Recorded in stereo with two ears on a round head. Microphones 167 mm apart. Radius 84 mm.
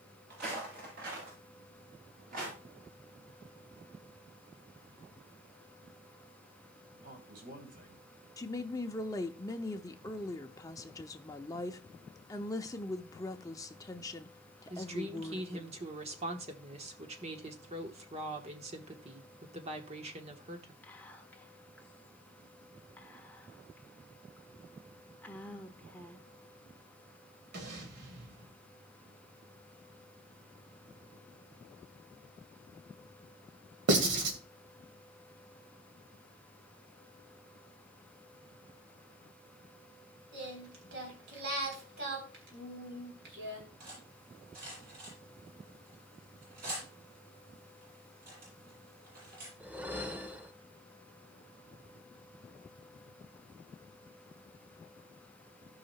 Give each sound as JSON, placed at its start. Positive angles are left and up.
{"t": 0.3, "sound": "footsteps", "side_deg": -60, "distance_m": 7.0}
{"t": 7.0, "sound": "a man speaking", "side_deg": -55, "distance_m": 3.5}
{"t": 8.4, "sound": "a woman speaking", "side_deg": 20, "distance_m": 0.7}
{"t": 14.7, "sound": "a woman speaking", "side_deg": -35, "distance_m": 1.3}
{"t": 20.8, "sound": "whispering", "side_deg": 10, "distance_m": 1.4}
{"t": 27.5, "sound": "an explosion", "side_deg": -65, "distance_m": 2.5}
{"t": 33.9, "sound": "writing", "side_deg": -65, "distance_m": 2.0}
{"t": 40.3, "sound": "singing", "side_deg": -65, "distance_m": 3.5}
{"t": 43.8, "sound": "cutlery clinking", "side_deg": -50, "distance_m": 8.5}
{"t": 49.6, "sound": "a whoosh", "side_deg": -10, "distance_m": 0.6}